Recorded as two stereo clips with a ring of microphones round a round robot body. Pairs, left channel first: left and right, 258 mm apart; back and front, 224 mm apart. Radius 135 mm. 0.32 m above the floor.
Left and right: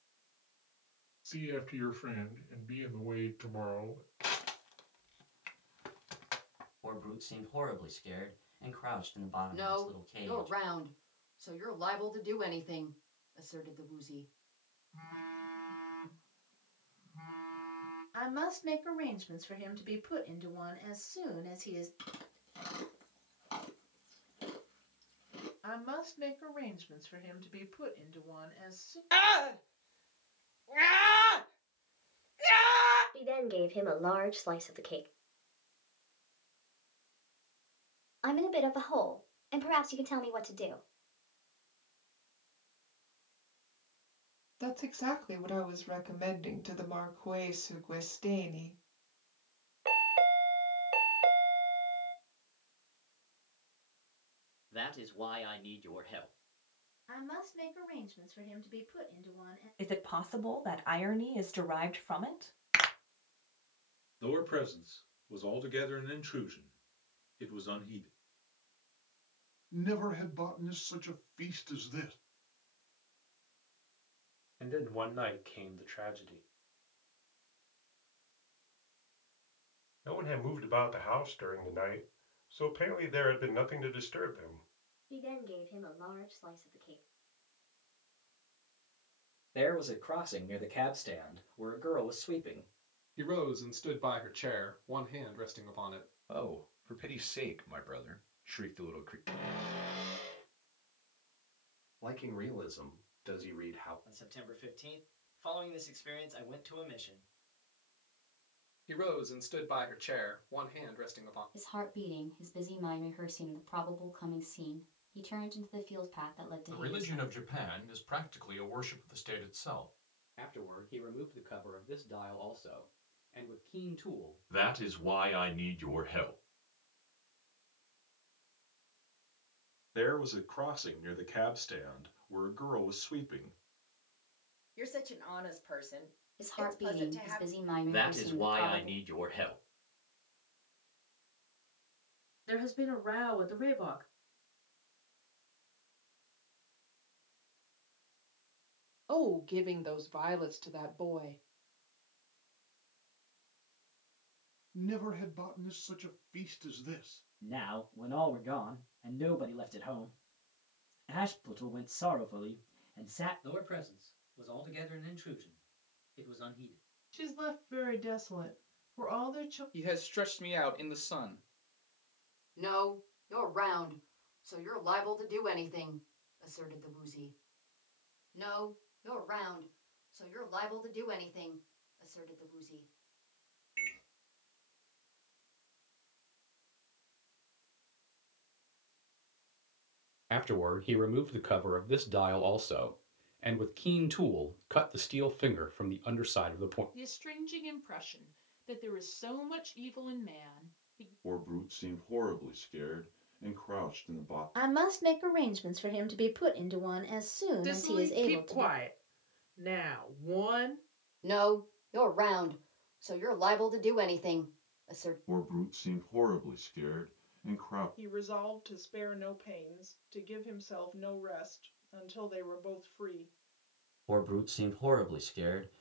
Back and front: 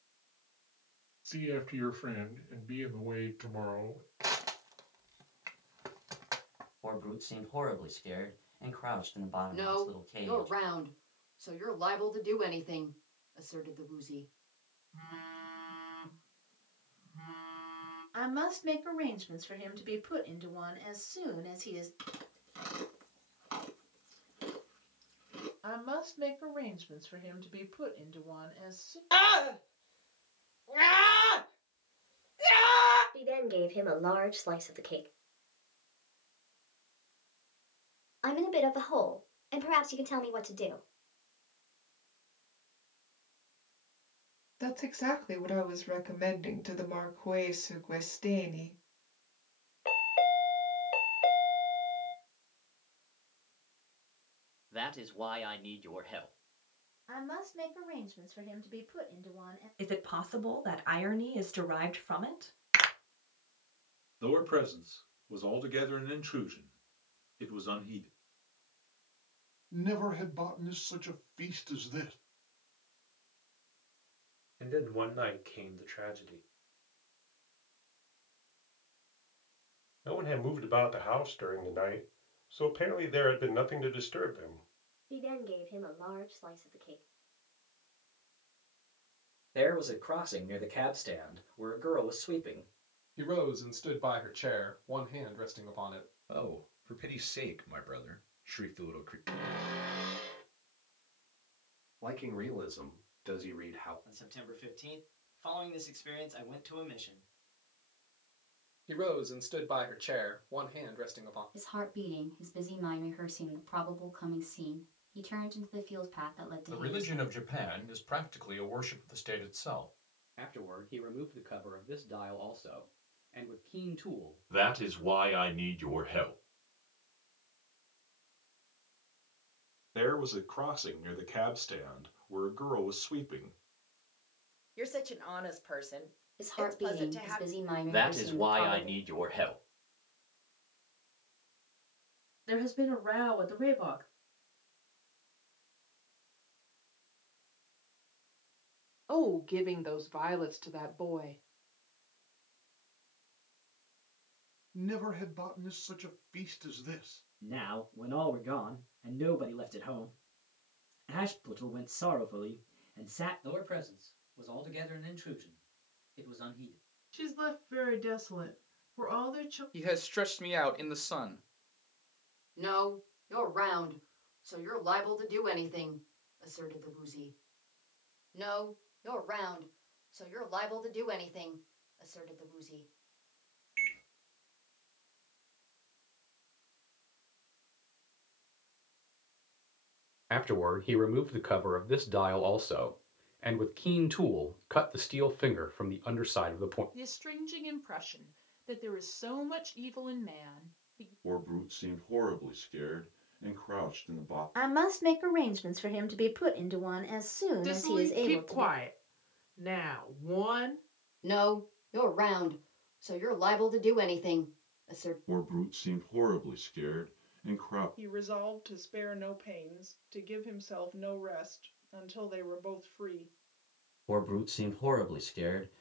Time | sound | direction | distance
1.2 | a man speaking | 75° left | 2 m
4.2 | crushing | 75° left | 0.8 m
6.8 | a man speaking | 105° left | 2 m
9.5 | a woman speaking | 50° left | 2.5 m
14.9 | a phone buzzing | 15° left | 2.5 m
18.1 | a woman speaking | 35° left | 3 m
22.0 | chewing | 20° left | 2.5 m
25.6 | a woman speaking | 60° left | 1.4 m
29.1 | a scream | 120° left | 1.6 m
33.1 | a woman speaking | 5° left | 1.2 m
38.2 | a woman speaking | 140° left | 1.2 m
44.6 | a woman speaking | 145° left | 1.9 m
49.9 | a chime | 135° right | 0.6 m
54.7 | a man speaking | 80° left | 1.1 m
57.1 | a woman speaking | 70° left | 1.5 m
59.8 | a woman speaking | 10° left | 1.7 m
62.7 | a pop | straight ahead | 0.9 m
64.2 | a man speaking | 50° left | 2 m
69.7 | a man speaking | 65° left | 2 m
74.6 | a man speaking | 5° left | 1.5 m
80.0 | a man speaking | 120° left | 1.9 m
85.1 | a woman speaking | 55° left | 2 m
89.5 | a man speaking | 35° left | 2 m
93.2 | a man speaking | 50° right | 1.2 m
96.3 | a man speaking | 5° right | 1.2 m
99.3 | a cupboard door | 30° left | 1.7 m
102.0 | a man speaking | 45° left | 2.5 m
104.0 | a man speaking | 50° left | 3.5 m
108.9 | a man speaking | 60° left | 1.7 m
111.5 | a woman speaking | 25° left | 3 m
116.7 | a man speaking | 105° left | 2.0 m
120.4 | a man speaking | 40° left | 1.2 m
124.5 | a man speaking | 55° left | 3 m
129.9 | a man speaking | 60° left | 2 m
134.8 | a woman speaking | 85° left | 1.3 m
136.4 | a woman speaking | 80° left | 2 m
137.9 | a man speaking | 65° left | 1.8 m
142.5 | a woman speaking | 40° left | 2.5 m
149.1 | a woman speaking | 70° right | 0.8 m
154.7 | a man speaking | 30° left | 2.5 m
157.4 | a man speaking | 20° left | 2.5 m
163.4 | a man speaking | 45° left | 2.5 m
167.1 | a woman speaking | 15° left | 3.5 m
169.7 | a man speaking | 90° left | 0.9 m
172.6 | a woman speaking | 35° left | 3 m
178.3 | a woman speaking | 90° left | 1.9 m
183.8 | a microwave | 25° right | 1.0 m
190.3 | a man speaking | 75° right | 0.9 m
196.9 | a woman speaking | 65° left | 1.0 m
201.2 | a man speaking | 10° left | 3 m
204.6 | a woman speaking | 60° right | 0.8 m
207.6 | a woman speaking | 90° right | 1.2 m
211.2 | a woman speaking | 145° right | 1.0 m
215.3 | a man speaking | 10° left | 2.5 m
218.0 | a woman speaking | 40° left | 1.1 m
224.1 | a man speaking | 145° right | 1.2 m